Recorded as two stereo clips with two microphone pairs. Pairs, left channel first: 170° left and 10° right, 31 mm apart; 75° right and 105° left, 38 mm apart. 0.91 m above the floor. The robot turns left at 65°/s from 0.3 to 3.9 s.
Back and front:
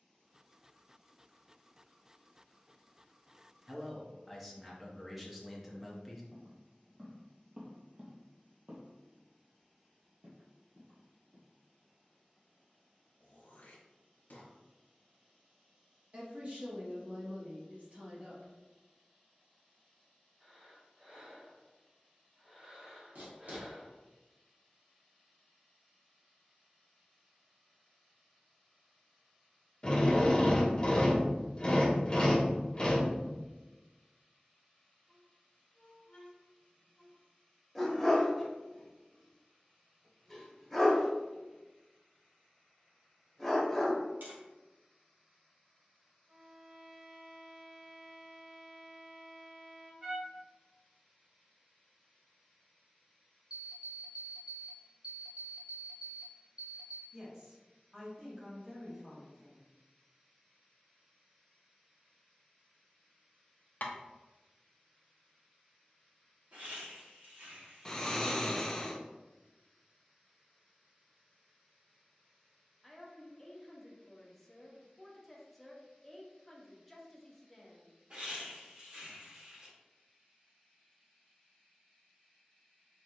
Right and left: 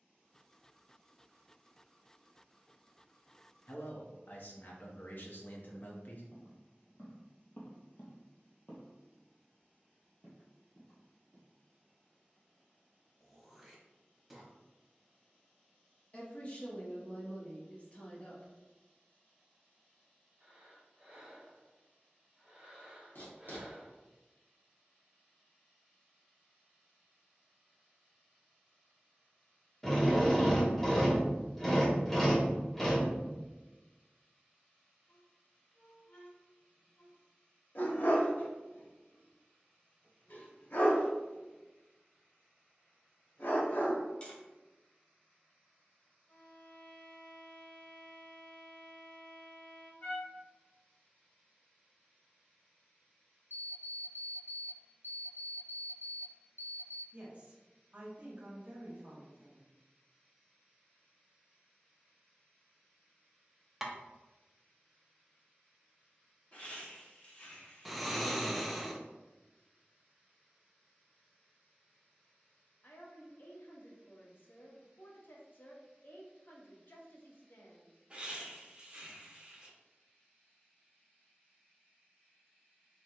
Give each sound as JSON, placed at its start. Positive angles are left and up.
{"t": 3.7, "sound": "a man speaking", "azimuth_deg": -80, "distance_m": 0.9}
{"t": 6.3, "sound": "footsteps", "azimuth_deg": -100, "distance_m": 1.7}
{"t": 13.2, "sound": "throat clearing", "azimuth_deg": -170, "distance_m": 1.0}
{"t": 16.1, "sound": "a woman speaking", "azimuth_deg": -35, "distance_m": 1.3}
{"t": 20.4, "sound": "breathing", "azimuth_deg": 45, "distance_m": 1.8}
{"t": 23.1, "sound": "writing", "azimuth_deg": -40, "distance_m": 1.4}
{"t": 29.8, "sound": "a drill", "azimuth_deg": -150, "distance_m": 1.0}
{"t": 35.1, "sound": "a squeak", "azimuth_deg": -125, "distance_m": 1.0}
{"t": 37.8, "sound": "a dog barking", "azimuth_deg": -105, "distance_m": 1.0}
{"t": 44.2, "sound": "tapping", "azimuth_deg": -15, "distance_m": 0.9}
{"t": 46.3, "sound": "a violin", "azimuth_deg": -45, "distance_m": 0.8}
{"t": 50.0, "sound": "a trumpet", "azimuth_deg": -70, "distance_m": 1.5}
{"t": 53.5, "sound": "an alarm clock", "azimuth_deg": -70, "distance_m": 0.5}
{"t": 57.1, "sound": "a woman speaking", "azimuth_deg": 55, "distance_m": 1.6}
{"t": 63.8, "sound": "tapping", "azimuth_deg": 180, "distance_m": 0.6}
{"t": 66.5, "sound": "laughter", "azimuth_deg": -25, "distance_m": 1.7}
{"t": 67.8, "sound": "snoring", "azimuth_deg": -170, "distance_m": 0.6}
{"t": 72.8, "sound": "a woman speaking", "azimuth_deg": -105, "distance_m": 0.9}
{"t": 78.1, "sound": "laughter", "azimuth_deg": 45, "distance_m": 1.5}